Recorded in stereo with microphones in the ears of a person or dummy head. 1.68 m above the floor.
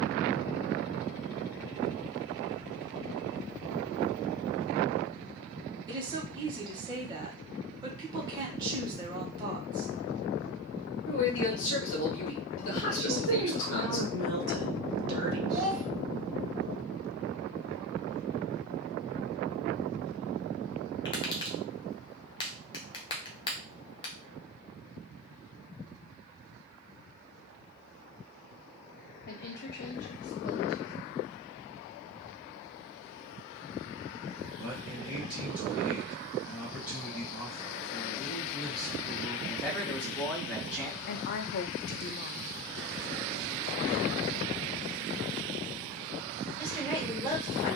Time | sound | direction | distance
5.9 | a woman speaking | 20° right (ahead or behind) | 1.0 m
11.1 | a man speaking | 70° left (ahead or behind) | 1.1 m
13.0 | a woman speaking | 75° right (ahead or behind) | 1.4 m
15.5 | a child speaking | 5° right (ahead or behind) | 1.6 m
21.1 | tapping | 25° left (ahead or behind) | 0.7 m
29.3 | a woman speaking | 55° left (ahead or behind) | 0.8 m
34.6 | a man speaking | 5° right (ahead or behind) | 1.7 m
39.5 | a man speaking | 10° left (ahead or behind) | 2.5 m
41.1 | a woman speaking | 55° left (ahead or behind) | 0.5 m
46.6 | a woman speaking | centre (ahead or behind) | 1.0 m